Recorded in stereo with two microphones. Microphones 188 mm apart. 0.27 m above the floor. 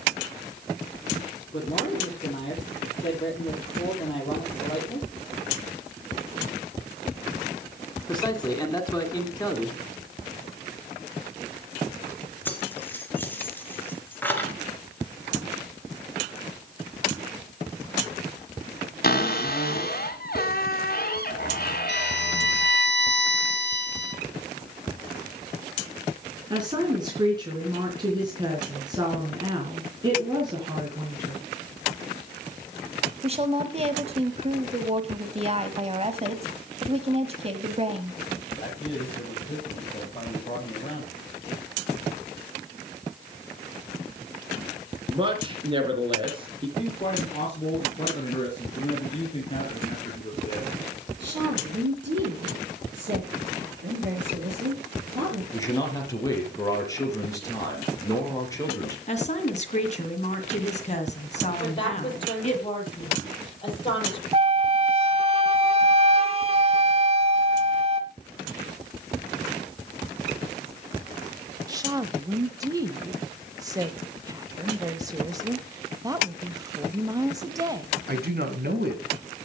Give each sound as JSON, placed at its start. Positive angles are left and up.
{"t": 1.5, "sound": "a man speaking", "side_deg": 25, "distance_m": 8.0}
{"t": 8.1, "sound": "a man speaking", "side_deg": 10, "distance_m": 2.0}
{"t": 12.4, "sound": "keys jangling", "side_deg": 10, "distance_m": 2.5}
{"t": 19.0, "sound": "a cupboard door", "side_deg": 55, "distance_m": 2.5}
{"t": 21.9, "sound": "a violin", "side_deg": 70, "distance_m": 3.0}
{"t": 26.5, "sound": "a woman speaking", "side_deg": -25, "distance_m": 3.5}
{"t": 33.2, "sound": "a woman speaking", "side_deg": -35, "distance_m": 1.3}
{"t": 38.6, "sound": "a man speaking", "side_deg": 30, "distance_m": 8.0}
{"t": 45.1, "sound": "a man speaking", "side_deg": -25, "distance_m": 4.0}
{"t": 46.8, "sound": "a man speaking", "side_deg": 30, "distance_m": 4.0}
{"t": 51.2, "sound": "a woman speaking", "side_deg": -75, "distance_m": 5.5}
{"t": 55.5, "sound": "a man speaking", "side_deg": 15, "distance_m": 6.5}
{"t": 59.1, "sound": "a woman speaking", "side_deg": 35, "distance_m": 2.5}
{"t": 61.6, "sound": "a woman speaking", "side_deg": 25, "distance_m": 8.0}
{"t": 64.3, "sound": "a flute", "side_deg": -30, "distance_m": 1.0}
{"t": 71.7, "sound": "a woman speaking", "side_deg": -20, "distance_m": 1.0}
{"t": 78.1, "sound": "a man speaking", "side_deg": -60, "distance_m": 2.5}